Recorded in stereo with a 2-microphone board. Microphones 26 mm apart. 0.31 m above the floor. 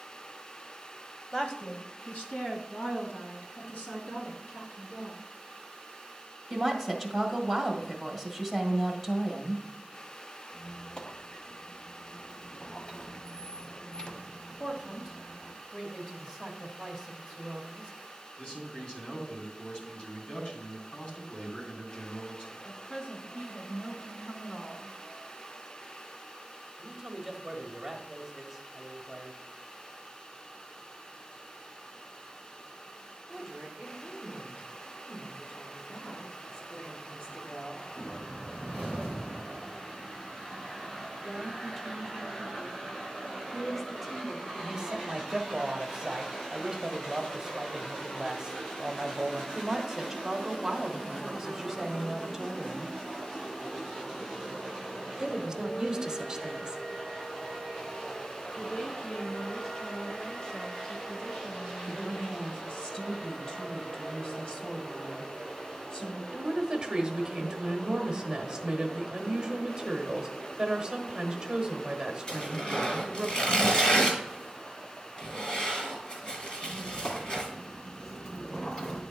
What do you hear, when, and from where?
1.3 s a woman speaking: 35° left (ahead or behind), 1.3 m; by 5.2 s 70° left (ahead or behind), 4.5 m
6.5 s a woman speaking: 5° left (ahead or behind), 1.6 m
10.5 s a squeak: 35° left (ahead or behind), 1.2 m
14.5 s a man speaking: 20° left (ahead or behind), 1.4 m
18.4 s a man speaking: 45° left (ahead or behind), 2.5 m
22.6 s a woman speaking: 40° left (ahead or behind), 1.8 m
26.8 s a man speaking: 10° right (ahead or behind), 1.1 m
33.3 s a woman speaking: 60° left (ahead or behind), 3.5 m
38.0 s a whoosh: 75° left (ahead or behind), 3.5 m
41.2 s a woman speaking: 5° left (ahead or behind), 1.0 m
44.6 s a man speaking: 25° right (ahead or behind), 1.3 m
49.5 s a woman speaking: centre (ahead or behind), 1.2 m
55.2 s a woman speaking: 25° right (ahead or behind), 0.9 m
58.6 s a woman speaking: 30° left (ahead or behind), 0.9 m
61.8 s a woman speaking: 30° left (ahead or behind), 1.9 m
66.3 s a woman speaking: 30° right (ahead or behind), 1.1 m
72.3 s tearing paper: 35° left (ahead or behind), 3 m
76.6 s a squeak: 45° left (ahead or behind), 2.5 m